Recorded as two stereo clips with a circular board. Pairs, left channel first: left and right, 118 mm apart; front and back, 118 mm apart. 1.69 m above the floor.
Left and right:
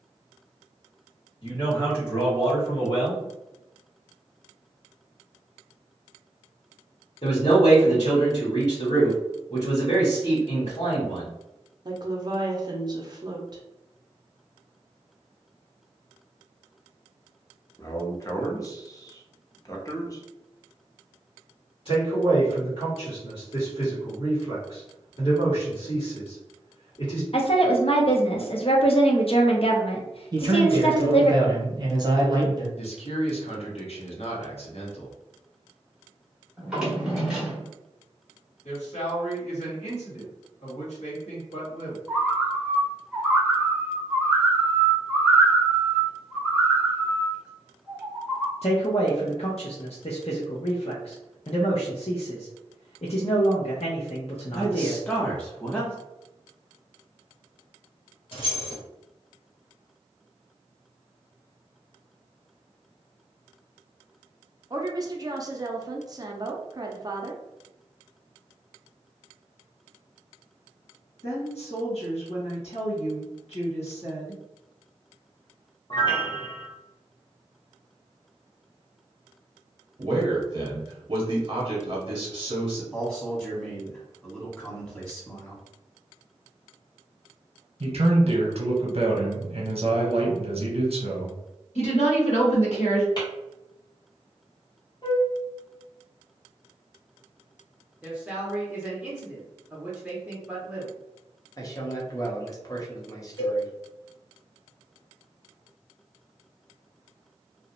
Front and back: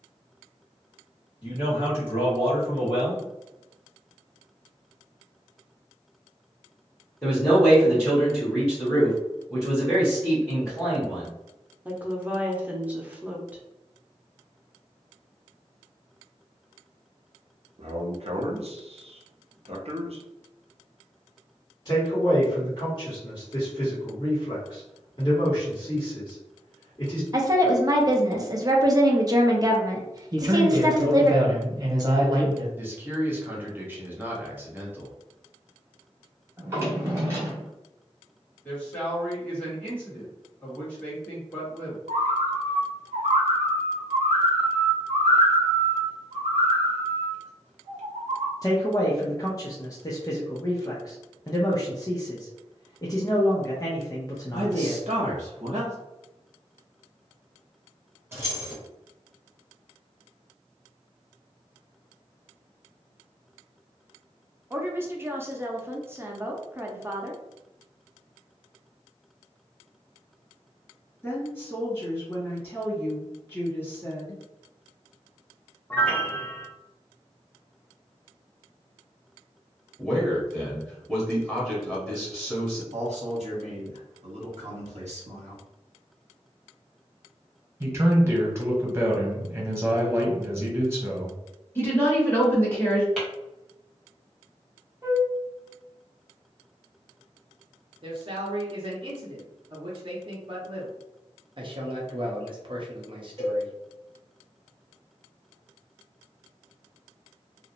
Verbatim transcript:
Do you know how to draw water from a well? There was no way for the children to reach the roof, which was a very steep, inclined one. Like leviathans afloat. No counters? Doctors? Take away from the consciousness this physical reflex, and emotion ceases. It is. I said it was my business, as representing the German government, he to see the stuff delivered. He turned about him, and his eye lightened up. This curious contradiction is not accidental. Their salary is an incident, of which they think but little. Take away from the consciousness this physical reflex, and emotion ceases. It is no longer anything but an By idea. The stars, what else? Order Mister Joss's elephant, Sambo, cried the father. Send soldiers when I tell you, Judas said. Where, then, was the object of this so... The tall soldier made a little commonplace smile. He turned there to look about him, and his eye lightened as he did so. He did not even open the carriage. Their salary is an incident, of which they think but little. I shall not dwell on this portion of my story.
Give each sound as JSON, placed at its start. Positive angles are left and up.
{"t": 1.4, "sound": "a man speaking", "azimuth_deg": 45, "distance_m": 1.3}
{"t": 7.2, "sound": "a man speaking", "azimuth_deg": 70, "distance_m": 1.2}
{"t": 11.8, "sound": "a woman speaking", "azimuth_deg": -110, "distance_m": 0.6}
{"t": 17.8, "sound": "a man speaking", "azimuth_deg": 150, "distance_m": 0.6}
{"t": 21.9, "sound": "a man speaking", "azimuth_deg": 55, "distance_m": 1.2}
{"t": 27.3, "sound": "a woman speaking", "azimuth_deg": 125, "distance_m": 0.6}
{"t": 30.3, "sound": "a man speaking", "azimuth_deg": -135, "distance_m": 0.9}
{"t": 32.8, "sound": "a man speaking", "azimuth_deg": 110, "distance_m": 0.8}
{"t": 36.6, "sound": "a drawer", "azimuth_deg": -170, "distance_m": 1.0}
{"t": 38.6, "sound": "a man speaking", "azimuth_deg": 75, "distance_m": 1.3}
{"t": 42.1, "sound": "a bird", "azimuth_deg": -170, "distance_m": 0.6}
{"t": 48.6, "sound": "a man speaking", "azimuth_deg": 60, "distance_m": 0.5}
{"t": 54.5, "sound": "a man speaking", "azimuth_deg": 170, "distance_m": 0.9}
{"t": 58.3, "sound": "keys jangling", "azimuth_deg": 115, "distance_m": 1.0}
{"t": 64.7, "sound": "a woman speaking", "azimuth_deg": -125, "distance_m": 0.5}
{"t": 71.2, "sound": "a woman speaking", "azimuth_deg": 70, "distance_m": 1.6}
{"t": 75.9, "sound": "a piano", "azimuth_deg": 70, "distance_m": 0.6}
{"t": 80.0, "sound": "a man speaking", "azimuth_deg": -95, "distance_m": 0.7}
{"t": 82.9, "sound": "a man speaking", "azimuth_deg": 170, "distance_m": 1.0}
{"t": 87.8, "sound": "a man speaking", "azimuth_deg": -115, "distance_m": 0.9}
{"t": 91.8, "sound": "a woman speaking", "azimuth_deg": 70, "distance_m": 1.2}
{"t": 93.2, "sound": "tapping", "azimuth_deg": 80, "distance_m": 1.7}
{"t": 95.0, "sound": "a flute", "azimuth_deg": 130, "distance_m": 0.9}
{"t": 98.0, "sound": "a man speaking", "azimuth_deg": -165, "distance_m": 0.6}
{"t": 101.6, "sound": "a man speaking", "azimuth_deg": 145, "distance_m": 0.7}
{"t": 103.4, "sound": "a cowbell", "azimuth_deg": 60, "distance_m": 1.4}